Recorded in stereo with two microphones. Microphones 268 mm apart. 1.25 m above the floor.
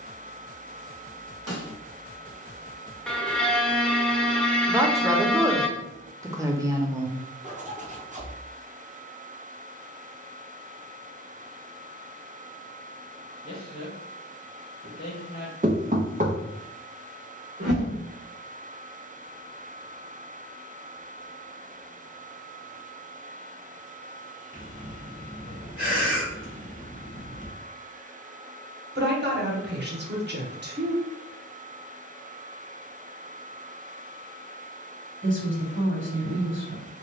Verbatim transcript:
"That's rather good," declared the animal. "Yes, sir, but they cannot..." But I got out of patience with Joe, too. This was the forest near Petersville.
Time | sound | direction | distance
1.5 | a snare drum | 60° right (ahead or behind) | 1.0 m
3.1 | a violin | 5° left (ahead or behind) | 0.6 m
4.7 | a woman speaking | 10° right (ahead or behind) | 0.7 m
7.4 | a zipper | 30° right (ahead or behind) | 0.6 m
13.4 | a man speaking | 75° left (ahead or behind) | 1.1 m
15.6 | knocking | 30° right (ahead or behind) | 0.5 m
17.6 | a whoosh | 60° right (ahead or behind) | 1.0 m
24.5 | breathing | 50° left (ahead or behind) | 1.6 m
28.9 | a woman speaking | 40° right (ahead or behind) | 1.0 m
35.2 | a woman speaking | 45° right (ahead or behind) | 1.2 m